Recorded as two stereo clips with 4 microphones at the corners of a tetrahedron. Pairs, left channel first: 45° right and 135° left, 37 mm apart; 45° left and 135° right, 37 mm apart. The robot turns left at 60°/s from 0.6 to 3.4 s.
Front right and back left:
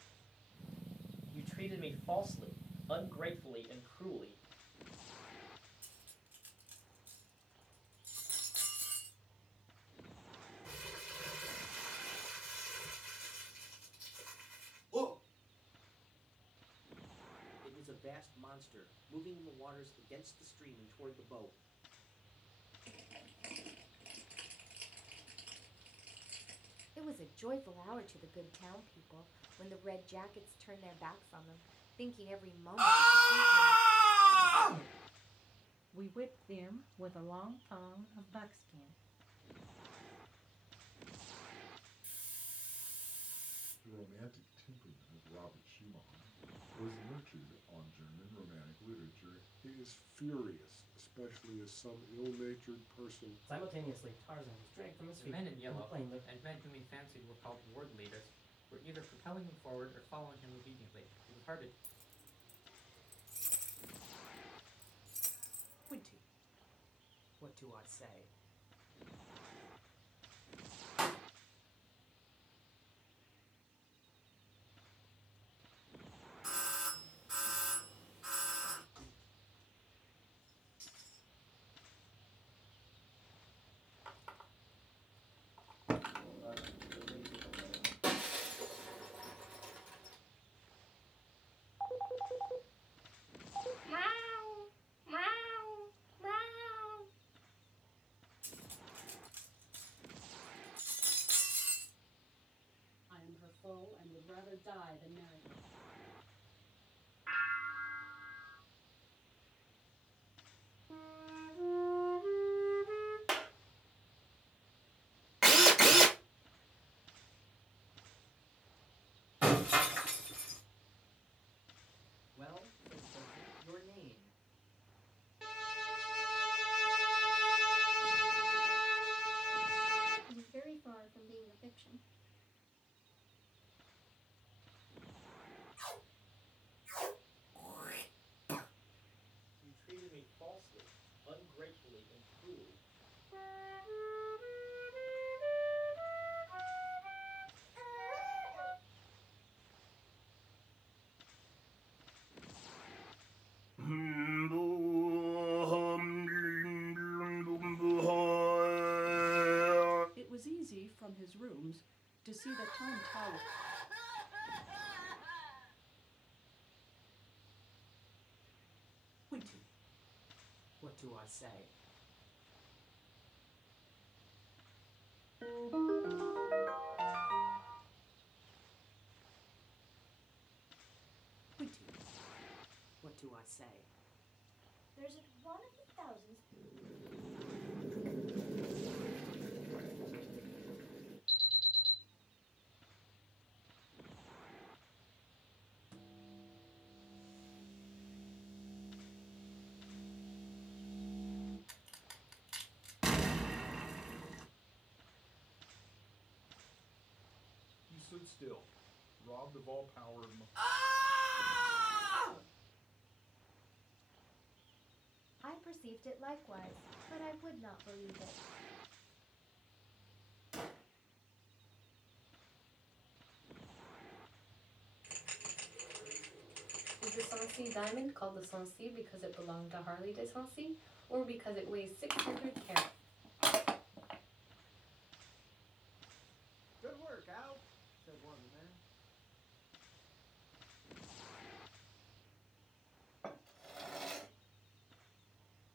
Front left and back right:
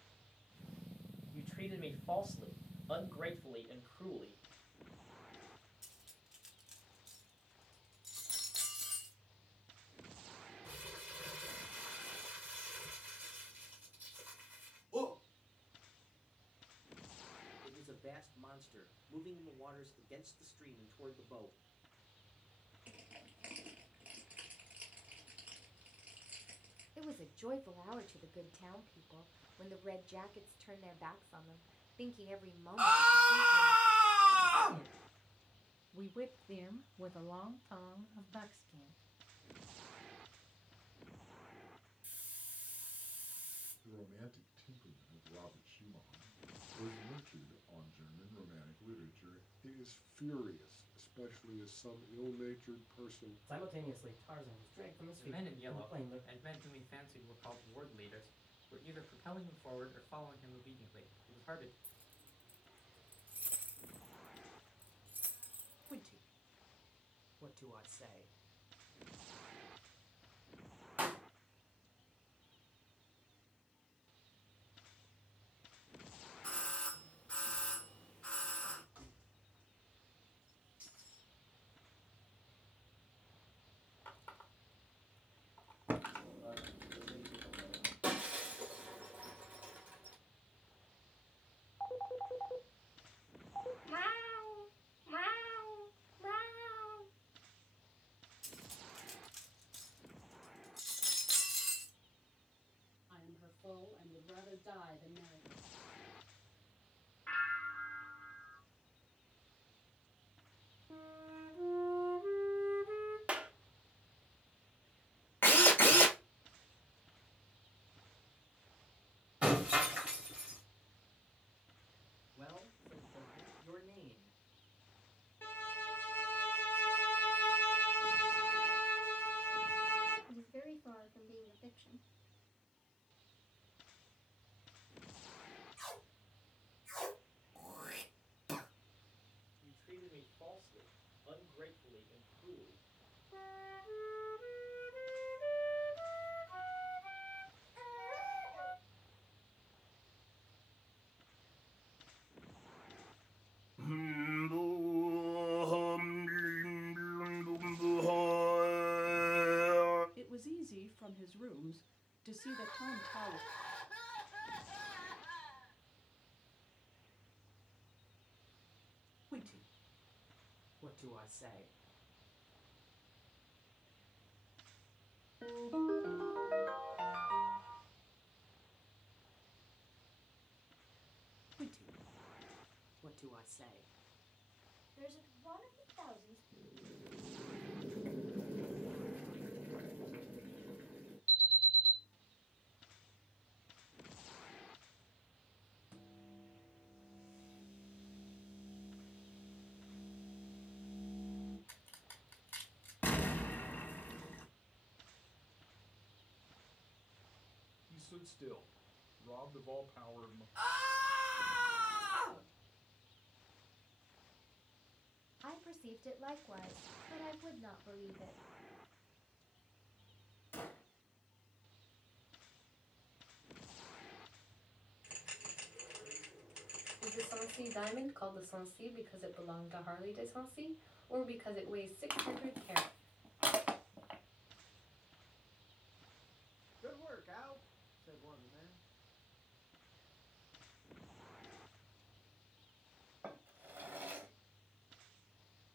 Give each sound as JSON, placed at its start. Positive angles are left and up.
{"t": 1.3, "sound": "a man speaking", "azimuth_deg": 55, "distance_m": 1.0}
{"t": 5.8, "sound": "cutlery clinking", "azimuth_deg": 150, "distance_m": 0.8}
{"t": 10.6, "sound": "crumpling", "azimuth_deg": -170, "distance_m": 2.5}
{"t": 14.9, "sound": "a shout", "azimuth_deg": 175, "distance_m": 3.0}
{"t": 17.6, "sound": "a man speaking", "azimuth_deg": 175, "distance_m": 1.2}
{"t": 22.9, "sound": "crushing", "azimuth_deg": 180, "distance_m": 1.4}
{"t": 27.0, "sound": "a woman speaking", "azimuth_deg": -100, "distance_m": 0.7}
{"t": 32.8, "sound": "a scream", "azimuth_deg": 170, "distance_m": 3.5}
{"t": 35.9, "sound": "a woman speaking", "azimuth_deg": 145, "distance_m": 0.7}
{"t": 42.0, "sound": "a hiss", "azimuth_deg": -175, "distance_m": 1.0}
{"t": 43.8, "sound": "a man speaking", "azimuth_deg": 165, "distance_m": 2.0}
{"t": 49.6, "sound": "a man speaking", "azimuth_deg": 15, "distance_m": 0.6}
{"t": 53.5, "sound": "a man speaking", "azimuth_deg": -165, "distance_m": 2.0}
{"t": 55.2, "sound": "a man speaking", "azimuth_deg": 15, "distance_m": 1.4}
{"t": 61.8, "sound": "keys jangling", "azimuth_deg": -130, "distance_m": 0.6}
{"t": 65.9, "sound": "a woman speaking", "azimuth_deg": -90, "distance_m": 0.8}
{"t": 71.0, "sound": "a pop", "azimuth_deg": -150, "distance_m": 1.4}
{"t": 76.4, "sound": "a doorbell", "azimuth_deg": 65, "distance_m": 1.1}
{"t": 79.0, "sound": "keys jangling", "azimuth_deg": 180, "distance_m": 3.0}
{"t": 84.0, "sound": "a running tap", "azimuth_deg": 70, "distance_m": 1.1}
{"t": 85.9, "sound": "typing on a keyboard", "azimuth_deg": -165, "distance_m": 0.6}
{"t": 88.0, "sound": "breaking glass", "azimuth_deg": 180, "distance_m": 3.0}
{"t": 91.8, "sound": "a phone ringing", "azimuth_deg": 25, "distance_m": 0.5}
{"t": 93.8, "sound": "a cat meowing", "azimuth_deg": 40, "distance_m": 0.8}
{"t": 98.4, "sound": "cutlery clinking", "azimuth_deg": 140, "distance_m": 0.9}
{"t": 103.1, "sound": "a woman speaking", "azimuth_deg": 170, "distance_m": 2.5}
{"t": 107.3, "sound": "a bell", "azimuth_deg": 50, "distance_m": 1.2}
{"t": 110.9, "sound": "a flute", "azimuth_deg": -150, "distance_m": 0.7}
{"t": 113.3, "sound": "a clap", "azimuth_deg": -150, "distance_m": 0.7}
{"t": 115.4, "sound": "a drill", "azimuth_deg": 45, "distance_m": 1.0}
{"t": 119.4, "sound": "breaking glass", "azimuth_deg": 170, "distance_m": 2.5}
{"t": 122.3, "sound": "a man speaking", "azimuth_deg": 165, "distance_m": 2.0}
{"t": 125.4, "sound": "a violin", "azimuth_deg": 60, "distance_m": 0.8}
{"t": 130.3, "sound": "a woman speaking", "azimuth_deg": 45, "distance_m": 1.3}
{"t": 135.8, "sound": "tape being pulled", "azimuth_deg": -15, "distance_m": 1.3}
{"t": 137.6, "sound": "throat clearing", "azimuth_deg": -45, "distance_m": 0.8}
{"t": 139.6, "sound": "a man speaking", "azimuth_deg": -165, "distance_m": 1.5}
{"t": 143.3, "sound": "a flute", "azimuth_deg": 80, "distance_m": 0.7}
{"t": 147.8, "sound": "a baby crying", "azimuth_deg": -175, "distance_m": 3.0}
{"t": 153.8, "sound": "singing", "azimuth_deg": 140, "distance_m": 0.7}
{"t": 160.2, "sound": "a woman speaking", "azimuth_deg": 20, "distance_m": 0.7}
{"t": 162.4, "sound": "crying", "azimuth_deg": 100, "distance_m": 1.0}
{"t": 169.3, "sound": "a woman speaking", "azimuth_deg": -140, "distance_m": 1.0}
{"t": 175.4, "sound": "a ringtone", "azimuth_deg": 175, "distance_m": 1.1}
{"t": 181.6, "sound": "a woman speaking", "azimuth_deg": -95, "distance_m": 0.7}
{"t": 185.0, "sound": "a woman speaking", "azimuth_deg": 170, "distance_m": 3.0}
{"t": 186.5, "sound": "boiling", "azimuth_deg": -175, "distance_m": 2.0}
{"t": 191.3, "sound": "an alarm", "azimuth_deg": -165, "distance_m": 2.5}
{"t": 195.9, "sound": "a microwave", "azimuth_deg": -175, "distance_m": 3.0}
{"t": 201.7, "sound": "a crack", "azimuth_deg": 55, "distance_m": 1.1}
{"t": 203.0, "sound": "an explosion", "azimuth_deg": 55, "distance_m": 0.8}
{"t": 207.9, "sound": "a man speaking", "azimuth_deg": -45, "distance_m": 0.8}
{"t": 210.6, "sound": "a scream", "azimuth_deg": 180, "distance_m": 3.0}
{"t": 215.4, "sound": "a woman speaking", "azimuth_deg": -80, "distance_m": 0.9}
{"t": 220.5, "sound": "a gunshot", "azimuth_deg": 55, "distance_m": 0.8}
{"t": 225.0, "sound": "a bell", "azimuth_deg": 165, "distance_m": 2.5}
{"t": 227.0, "sound": "a woman speaking", "azimuth_deg": -170, "distance_m": 2.5}
{"t": 232.1, "sound": "crushing", "azimuth_deg": -170, "distance_m": 0.8}
{"t": 236.8, "sound": "a man speaking", "azimuth_deg": 85, "distance_m": 1.1}
{"t": 243.2, "sound": "a drawer", "azimuth_deg": -135, "distance_m": 0.9}